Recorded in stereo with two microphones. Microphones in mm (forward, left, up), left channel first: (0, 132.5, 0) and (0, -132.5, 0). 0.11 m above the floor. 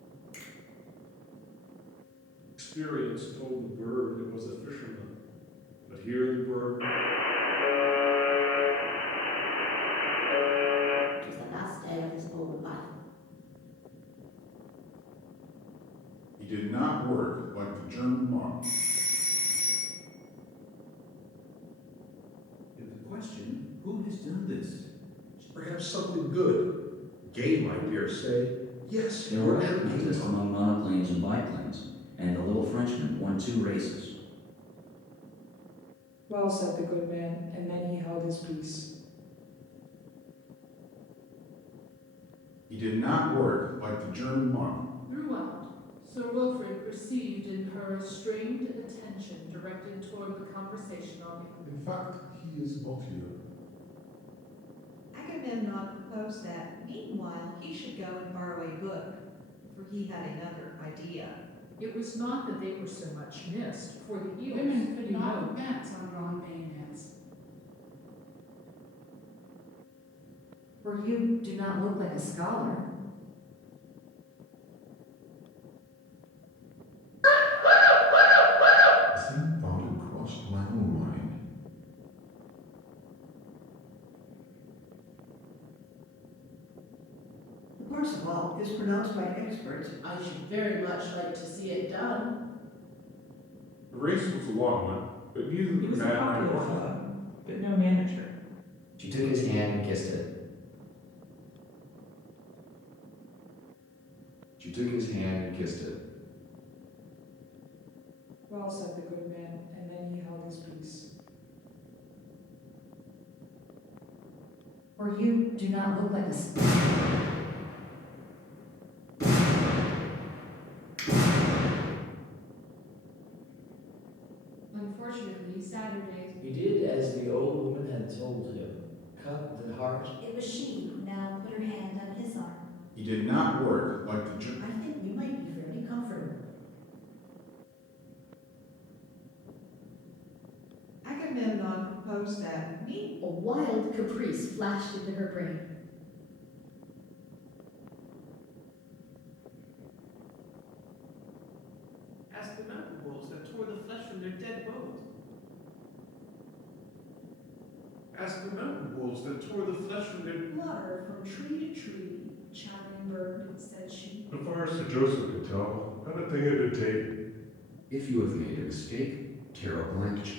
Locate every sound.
0.3 s a finger snap: 60° left (ahead or behind), 1.6 m
2.6 s a man speaking: centre (ahead or behind), 1.4 m
6.8 s a buzzer: 25° left (ahead or behind), 1.2 m
11.2 s a woman speaking: 15° right (ahead or behind), 2.0 m
16.4 s a man speaking: 30° right (ahead or behind), 1.8 m
18.6 s a doorbell: 5° right (ahead or behind), 1.6 m
22.8 s a man speaking: 30° left (ahead or behind), 1.6 m
25.6 s a man speaking: centre (ahead or behind), 1.2 m
29.3 s a man speaking: 30° right (ahead or behind), 1.4 m
36.3 s a woman speaking: 10° left (ahead or behind), 1.3 m
42.7 s a man speaking: 5° left (ahead or behind), 1.9 m
45.1 s a woman speaking: 20° left (ahead or behind), 1.6 m
51.6 s a man speaking: 10° left (ahead or behind), 1.6 m
55.1 s a woman speaking: 20° right (ahead or behind), 1.1 m
61.8 s a woman speaking: 10° left (ahead or behind), 1.2 m
64.5 s a woman speaking: 30° left (ahead or behind), 1.4 m
70.8 s a woman speaking: 5° right (ahead or behind), 1.6 m
77.2 s a scream: 15° left (ahead or behind), 1.2 m
79.1 s a man speaking: 30° right (ahead or behind), 1.9 m
87.8 s a man speaking: 45° left (ahead or behind), 1.5 m
90.0 s a woman speaking: 10° right (ahead or behind), 1.6 m
93.9 s a man speaking: 10° left (ahead or behind), 1.2 m
95.8 s a woman speaking: 25° left (ahead or behind), 1.2 m
99.0 s a man speaking: 25° right (ahead or behind), 1.4 m
104.6 s a man speaking: 20° left (ahead or behind), 1.5 m
108.5 s a woman speaking: 10° right (ahead or behind), 1.2 m
115.0 s a woman speaking: centre (ahead or behind), 1.9 m
116.5 s an explosion: 15° left (ahead or behind), 1.8 m
121.0 s a finger snap: 35° right (ahead or behind), 1.1 m
124.7 s a woman speaking: 25° right (ahead or behind), 1.4 m
126.4 s a man speaking: 30° left (ahead or behind), 1.8 m
130.2 s a woman speaking: 25° left (ahead or behind), 1.8 m
133.0 s a man speaking: 25° right (ahead or behind), 1.3 m
134.6 s a man speaking: 20° right (ahead or behind), 1.7 m
141.0 s a woman speaking: 40° left (ahead or behind), 1.5 m
143.2 s a woman speaking: centre (ahead or behind), 1.7 m
152.3 s a man speaking: 15° right (ahead or behind), 1.9 m
158.1 s a man speaking: 10° left (ahead or behind), 1.3 m
160.5 s a woman speaking: 20° left (ahead or behind), 1.8 m
164.3 s a man speaking: 15° left (ahead or behind), 1.9 m
167.9 s a man speaking: 30° left (ahead or behind), 1.8 m